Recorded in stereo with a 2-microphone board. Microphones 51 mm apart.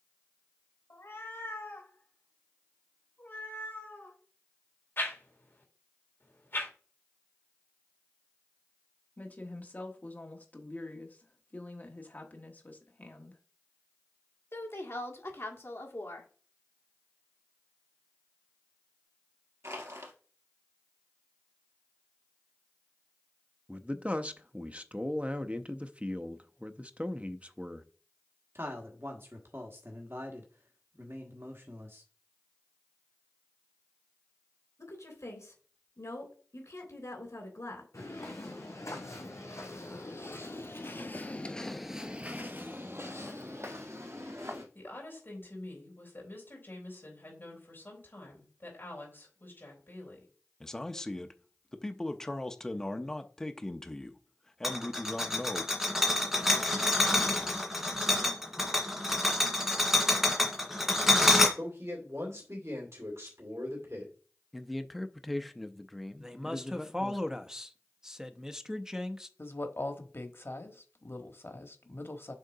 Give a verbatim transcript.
Mitya himself was almost delirious, feeling that his happiness was at hand. So they held a council of war. With the dusk, we stole out into the field where the stone heaps were. Kyle, at once repulsed and invited, remained motionless. Look at your face. No, you can't do that without a glass. The oddest thing to me was that Mister Jameson had known for some time that Alex was Jack Bailey. As I see it, the people of Charleston are not taking to you, and we do not know. So he at once began to explore the pit. In the interpretation of the dream, they must have followed us, said Mister Jenks. This is what all the big-sized, little-sized, middle-sized,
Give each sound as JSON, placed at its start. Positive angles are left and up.
{"t": 0.9, "sound": "a cat meowing", "side_deg": 55, "distance_m": 1.2}
{"t": 5.0, "sound": "a whoosh", "side_deg": 45, "distance_m": 1.6}
{"t": 9.2, "sound": "a woman speaking", "side_deg": 30, "distance_m": 1.1}
{"t": 14.5, "sound": "a woman speaking", "side_deg": 55, "distance_m": 1.8}
{"t": 19.6, "sound": "crushing", "side_deg": -65, "distance_m": 2.0}
{"t": 23.7, "sound": "a man speaking", "side_deg": -25, "distance_m": 0.5}
{"t": 28.6, "sound": "a man speaking", "side_deg": -50, "distance_m": 1.1}
{"t": 34.8, "sound": "a woman speaking", "side_deg": 75, "distance_m": 3.0}
{"t": 37.9, "sound": "footsteps", "side_deg": 80, "distance_m": 3.5}
{"t": 44.8, "sound": "a woman speaking", "side_deg": 40, "distance_m": 4.0}
{"t": 50.6, "sound": "a man speaking", "side_deg": 10, "distance_m": 0.7}
{"t": 54.6, "sound": "a rattle", "side_deg": -5, "distance_m": 2.0}
{"t": 61.6, "sound": "a man speaking", "side_deg": -65, "distance_m": 2.5}
{"t": 64.5, "sound": "a man speaking", "side_deg": 0, "distance_m": 0.6}
{"t": 66.2, "sound": "a man speaking", "side_deg": -10, "distance_m": 0.6}
{"t": 69.4, "sound": "a woman speaking", "side_deg": 50, "distance_m": 1.0}